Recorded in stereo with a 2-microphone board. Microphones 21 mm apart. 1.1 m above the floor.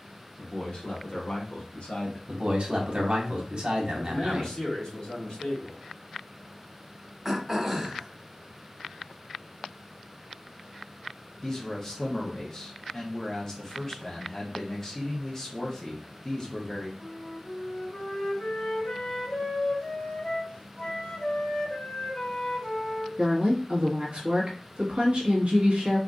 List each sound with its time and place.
0.4 s a man speaking: 40° left (ahead or behind), 1.3 m; by 2.2 s 80° left, 1.1 m
2.3 s a man speaking: 55° right (ahead or behind), 0.9 m
3.9 s a man speaking: 35° left (ahead or behind), 1.8 m
7.2 s throat clearing: 10° right (ahead or behind), 0.6 m
11.4 s a man speaking: 20° left (ahead or behind), 0.8 m
17.0 s a flute: 60° left (ahead or behind), 1.9 m
23.2 s a woman speaking: 60° right (ahead or behind), 1.4 m